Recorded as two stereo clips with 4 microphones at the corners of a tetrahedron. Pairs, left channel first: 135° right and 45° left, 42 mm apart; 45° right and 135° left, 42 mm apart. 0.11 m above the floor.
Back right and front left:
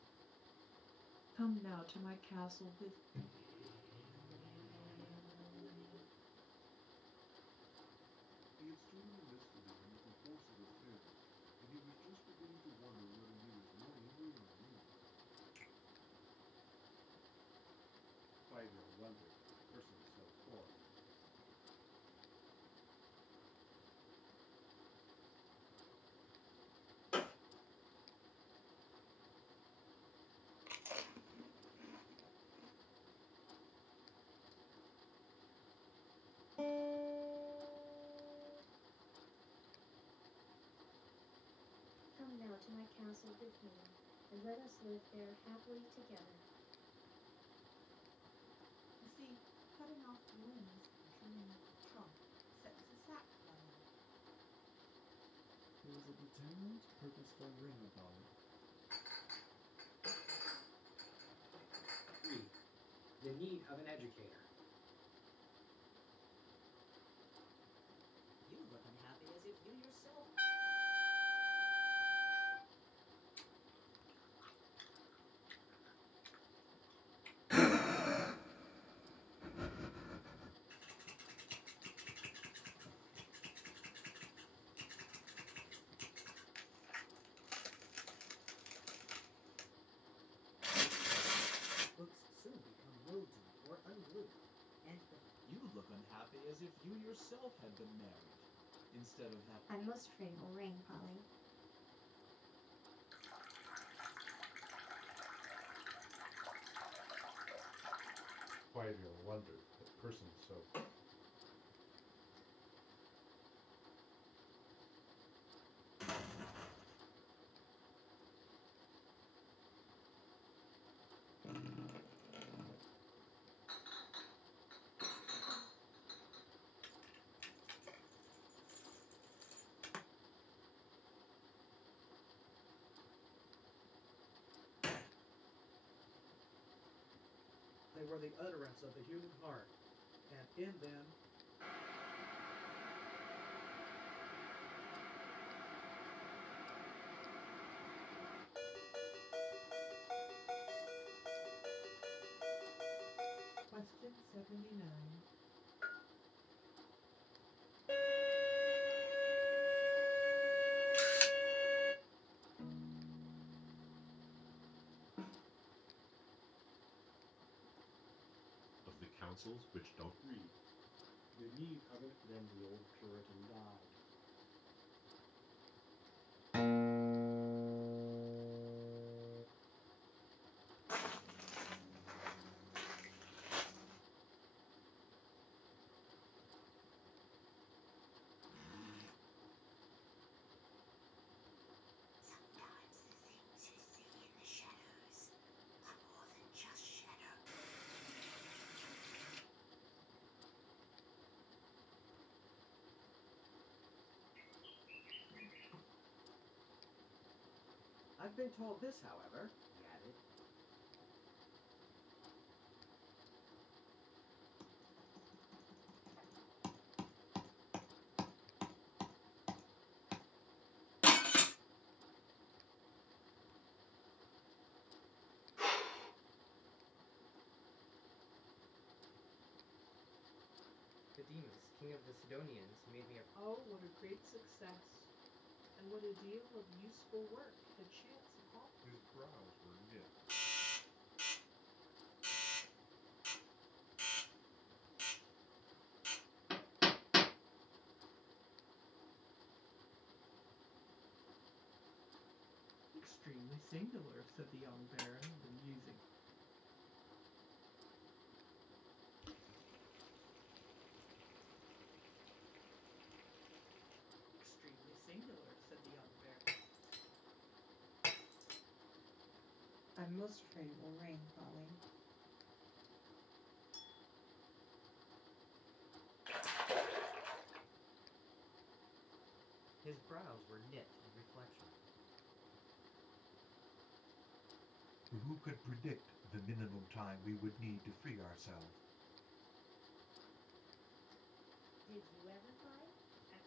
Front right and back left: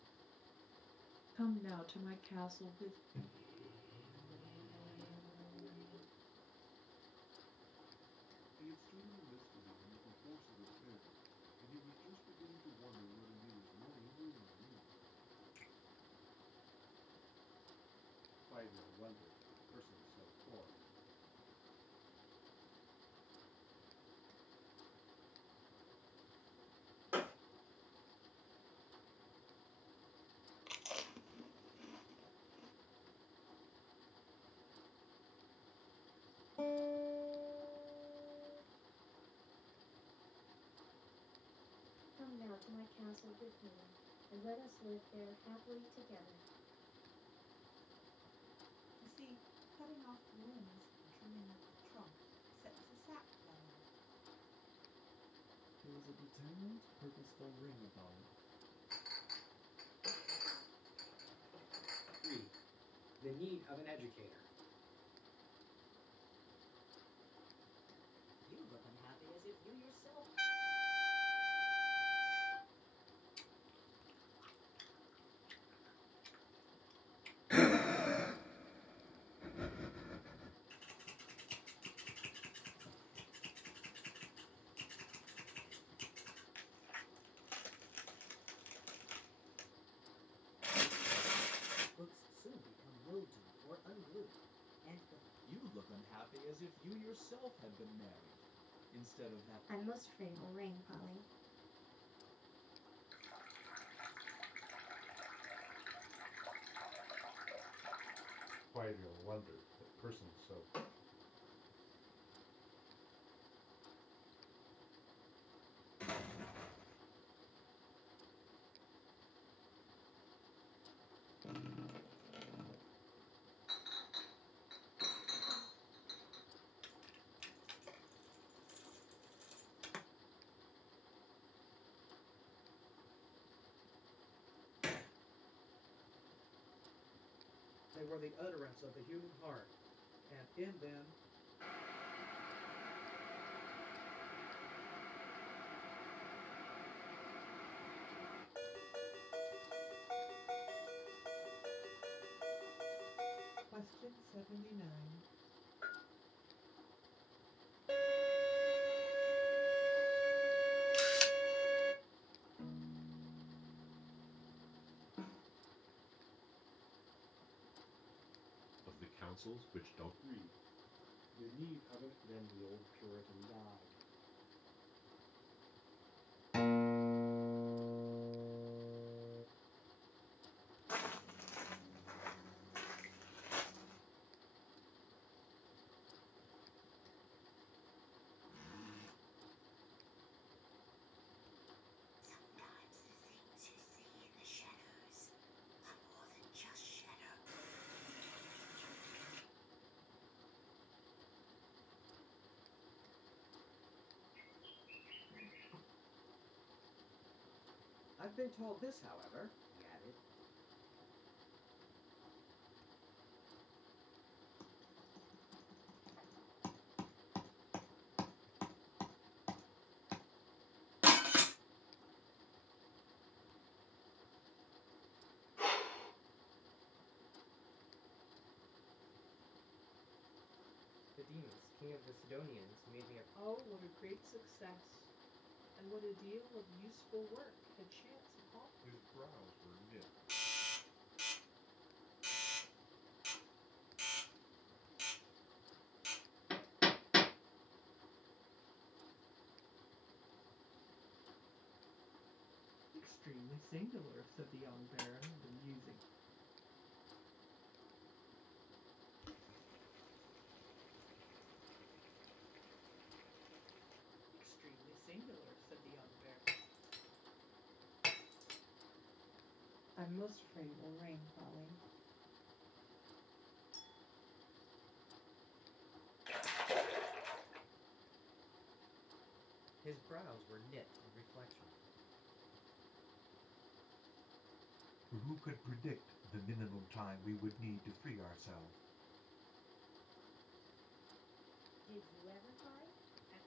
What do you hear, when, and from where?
1.4 s a woman speaking: 85° right, 1.2 m
3.1 s a microwave: 30° right, 1.5 m
8.6 s a man speaking: 10° right, 2.5 m
15.6 s a finger snap: 45° right, 2.5 m
18.5 s a man speaking: 5° right, 2 m
27.1 s a gunshot: 170° left, 1.4 m
30.7 s chewing: 55° left, 0.5 m
36.6 s a guitar: 15° right, 1.4 m
42.1 s a woman speaking: 40° right, 3 m
49.0 s a woman speaking: 165° right, 1.5 m
55.8 s a man speaking: 5° right, 2 m
58.9 s a clink: 120° right, 1.5 m
62.2 s a man speaking: 175° right, 1.8 m
68.5 s a man speaking: 40° right, 2.5 m
70.4 s a trumpet: 60° left, 0.6 m
73.4 s chewing: 110° right, 0.9 m
77.5 s breathing: 55° right, 0.7 m
80.7 s scissors: 5° left, 1.5 m
86.5 s a crack: 65° right, 1.0 m
90.6 s crumpling: 25° right, 2.5 m
92.0 s a man speaking: 5° right, 2.5 m
95.5 s a man speaking: 120° left, 1.7 m
99.7 s a woman speaking: 160° left, 1.1 m
103.1 s a running tap: 50° right, 0.8 m
108.7 s a man speaking: 10° right, 2.5 m
110.7 s a gunshot: 100° right, 0.5 m
116.0 s an explosion: 35° right, 0.9 m
121.4 s dripping: 120° right, 0.7 m
123.7 s a clink: 150° right, 1.2 m
126.8 s keys jangling: 160° right, 1.9 m
129.9 s chopping: 110° right, 0.9 m
134.8 s a gunshot: 170° right, 0.6 m
137.9 s a man speaking: 10° right, 1.5 m
141.6 s boiling: 10° right, 1.6 m
148.6 s a ringtone: 40° right, 2.5 m
153.7 s a woman speaking: 115° right, 1.6 m
155.8 s a bell: 60° right, 1.0 m
157.9 s a violin: 155° right, 1.7 m
160.9 s a camera shutter: 120° right, 1.2 m
162.6 s a piano: 65° right, 1.4 m
165.2 s a snare drum: 5° right, 2 m
168.8 s a man speaking: 55° right, 1.2 m
170.2 s a man speaking: 130° left, 1.7 m
172.2 s a man speaking: 175° right, 1.4 m
176.5 s a guitar: 15° left, 1.2 m
180.9 s footsteps: 90° right, 0.7 m; by 184.0 s 10° right, 1.8 m
183.0 s a finger snap: 30° right, 1.1 m
188.5 s a zipper: 5° right, 1.6 m
192.2 s whispering: 15° left, 1.2 m
197.5 s a running tap: 140° left, 1.5 m
204.3 s a bird: 150° left, 2.5 m
208.2 s a man speaking: 135° right, 1.3 m
214.6 s typing on a keyboard: 20° right, 1.0 m
221.0 s breaking glass: 175° left, 0.8 m
225.6 s breathing: 50° right, 2.5 m
231.2 s a man speaking: 140° left, 1.9 m
233.3 s a woman speaking: 15° left, 1.1 m
238.8 s a man speaking: straight ahead, 1.8 m
240.3 s a doorbell: 145° right, 2.5 m
246.5 s hammering: 35° right, 1.1 m
252.9 s a woman speaking: 125° left, 1.4 m
255.0 s crumpling: 20° right, 1.9 m
259.2 s boiling: 10° right, 1.0 m
264.3 s a woman speaking: 175° left, 1.7 m
266.5 s breaking glass: 120° right, 1.1 m
270.0 s a woman speaking: 45° right, 1.9 m
273.7 s a clink: 30° right, 2 m
276.3 s a splash: 35° left, 1.2 m
279.8 s a man speaking: 30° left, 1.1 m
285.1 s a man speaking: 35° right, 3 m
291.9 s a woman speaking: 30° right, 2.5 m